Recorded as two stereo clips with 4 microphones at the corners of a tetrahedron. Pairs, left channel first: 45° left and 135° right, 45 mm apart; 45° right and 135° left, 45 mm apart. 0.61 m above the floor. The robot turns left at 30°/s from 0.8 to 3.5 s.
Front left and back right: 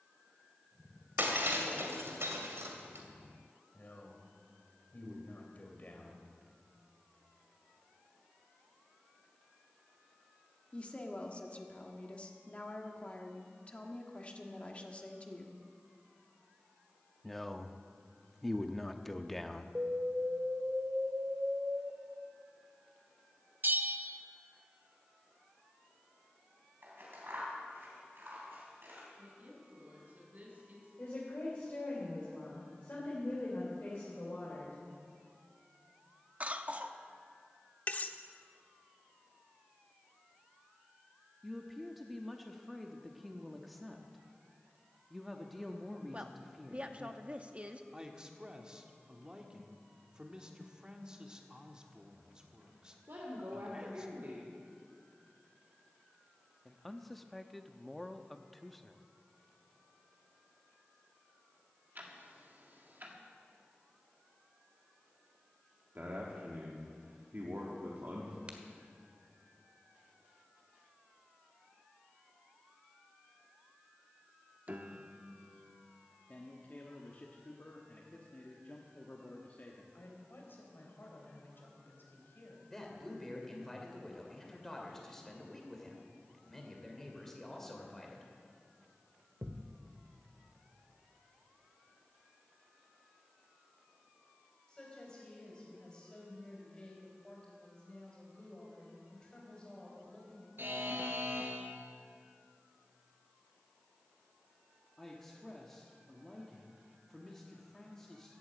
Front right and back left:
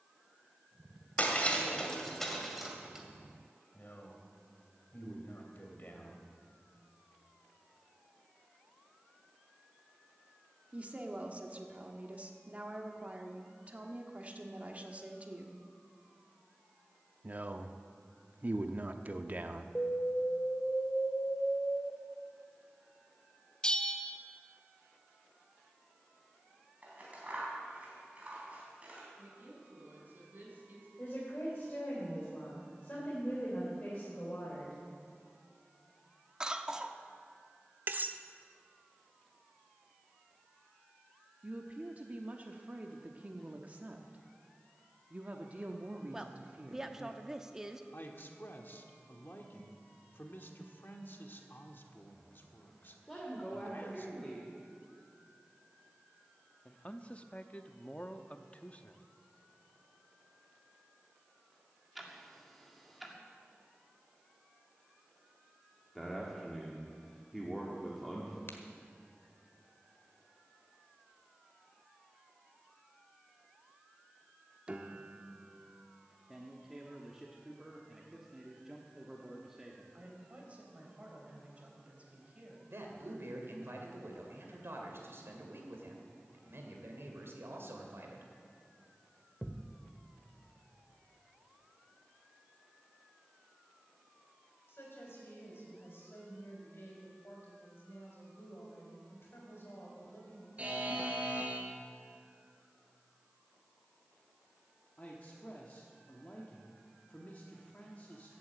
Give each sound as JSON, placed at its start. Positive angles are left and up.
{"t": 1.2, "sound": "breaking glass", "azimuth_deg": -95, "distance_m": 1.9}
{"t": 3.7, "sound": "a man speaking", "azimuth_deg": 0, "distance_m": 2.5}
{"t": 10.7, "sound": "a woman speaking", "azimuth_deg": 95, "distance_m": 1.3}
{"t": 17.2, "sound": "a man speaking", "azimuth_deg": 125, "distance_m": 0.7}
{"t": 19.8, "sound": "an alarm", "azimuth_deg": -85, "distance_m": 0.8}
{"t": 23.6, "sound": "a bell", "azimuth_deg": -110, "distance_m": 0.7}
{"t": 26.8, "sound": "scissors", "azimuth_deg": -165, "distance_m": 3.5}
{"t": 29.2, "sound": "a woman speaking", "azimuth_deg": 180, "distance_m": 4.0}
{"t": 31.0, "sound": "a woman speaking", "azimuth_deg": 10, "distance_m": 3.0}
{"t": 36.4, "sound": "a cough", "azimuth_deg": -165, "distance_m": 0.8}
{"t": 37.9, "sound": "cutlery clinking", "azimuth_deg": 100, "distance_m": 0.7}
{"t": 41.4, "sound": "a woman speaking", "azimuth_deg": 135, "distance_m": 0.8}
{"t": 46.1, "sound": "a woman speaking", "azimuth_deg": -165, "distance_m": 0.8}
{"t": 47.9, "sound": "a man speaking", "azimuth_deg": -65, "distance_m": 1.4}
{"t": 53.1, "sound": "a woman speaking", "azimuth_deg": -130, "distance_m": 2.5}
{"t": 56.6, "sound": "a man speaking", "azimuth_deg": -35, "distance_m": 0.6}
{"t": 62.0, "sound": "ticking", "azimuth_deg": -140, "distance_m": 1.6}
{"t": 66.0, "sound": "a man speaking", "azimuth_deg": -135, "distance_m": 1.6}
{"t": 68.5, "sound": "a crack", "azimuth_deg": -70, "distance_m": 1.4}
{"t": 74.7, "sound": "a piano", "azimuth_deg": -170, "distance_m": 0.9}
{"t": 76.3, "sound": "a man speaking", "azimuth_deg": 60, "distance_m": 1.1}
{"t": 79.9, "sound": "a woman speaking", "azimuth_deg": 80, "distance_m": 3.0}
{"t": 82.7, "sound": "a man speaking", "azimuth_deg": 125, "distance_m": 2.5}
{"t": 89.4, "sound": "a thud", "azimuth_deg": -130, "distance_m": 0.9}
{"t": 94.7, "sound": "a woman speaking", "azimuth_deg": -20, "distance_m": 4.0}
{"t": 100.6, "sound": "a buzzer", "azimuth_deg": -165, "distance_m": 2.5}
{"t": 105.0, "sound": "a man speaking", "azimuth_deg": -25, "distance_m": 1.3}